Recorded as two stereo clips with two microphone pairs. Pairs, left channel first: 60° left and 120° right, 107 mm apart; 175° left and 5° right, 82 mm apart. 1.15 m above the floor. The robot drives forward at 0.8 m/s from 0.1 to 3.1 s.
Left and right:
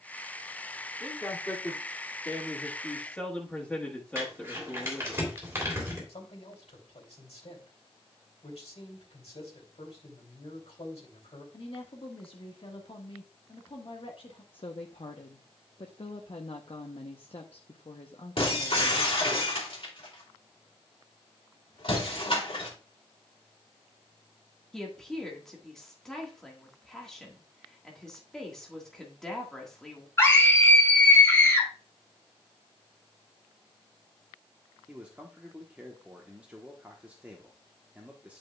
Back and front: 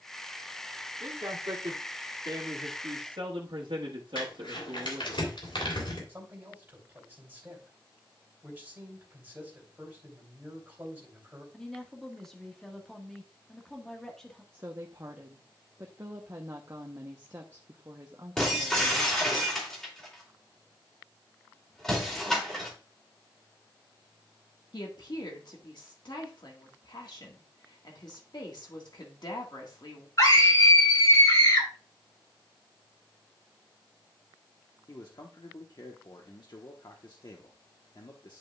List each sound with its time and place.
1.0 s a man speaking: 5° right, 3 m; by 5.2 s 15° right, 1.3 m
4.2 s crumpling: 175° left, 3.5 m
6.1 s a man speaking: 60° left, 3 m
11.5 s a woman speaking: 90° left, 1.5 m
14.5 s a woman speaking: 45° left, 0.8 m
18.4 s breaking glass: 90° left, 3 m
24.7 s a woman speaking: 145° left, 1.7 m
30.2 s a scream: 130° left, 5 m
34.9 s a man speaking: 165° left, 1.1 m